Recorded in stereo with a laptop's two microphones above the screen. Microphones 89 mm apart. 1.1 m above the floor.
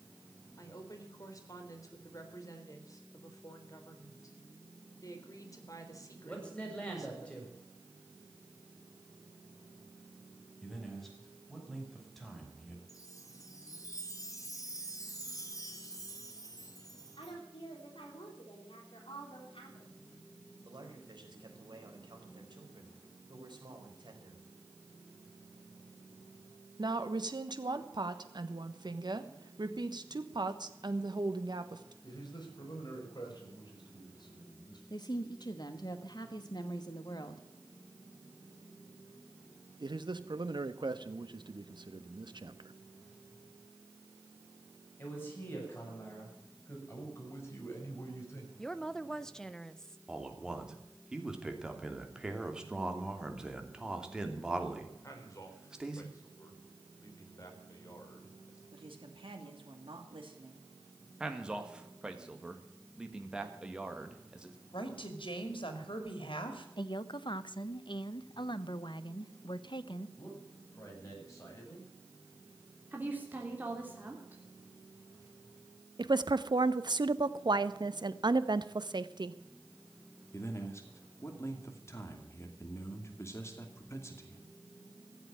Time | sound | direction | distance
0.6 | a woman speaking | 40° left (ahead or behind) | 3.5 m
6.3 | a man speaking | 15° left (ahead or behind) | 7 m
10.6 | a man speaking | 5° left (ahead or behind) | 6.5 m
12.9 | a chime | 40° left (ahead or behind) | 1.5 m
17.2 | a woman speaking | 80° left | 3.5 m
20.6 | a man speaking | 55° right (ahead or behind) | 4.5 m
26.8 | a woman speaking | 55° right (ahead or behind) | 1.2 m
32.0 | a man speaking | 55° left (ahead or behind) | 5.5 m
34.9 | a woman speaking | 55° left (ahead or behind) | 1.2 m
39.8 | a man speaking | 60° right (ahead or behind) | 1.2 m
45.0 | a man speaking | 25° left (ahead or behind) | 7.5 m
46.9 | a man speaking | 30° left (ahead or behind) | 5 m
48.6 | a woman speaking | 5° left (ahead or behind) | 0.9 m
50.1 | a man speaking | 10° right (ahead or behind) | 2.5 m
55.0 | a man speaking | 40° left (ahead or behind) | 4.5 m
58.7 | a woman speaking | 75° right (ahead or behind) | 2.5 m
61.2 | a man speaking | 10° right (ahead or behind) | 1.9 m
64.7 | a woman speaking | 70° left (ahead or behind) | 2.5 m
66.8 | a woman speaking | 60° left (ahead or behind) | 0.7 m
70.2 | a man speaking | 35° left (ahead or behind) | 8 m
72.9 | a woman speaking | 20° right (ahead or behind) | 3 m
76.0 | a woman speaking | 55° right (ahead or behind) | 0.9 m
80.3 | a man speaking | 30° left (ahead or behind) | 2.5 m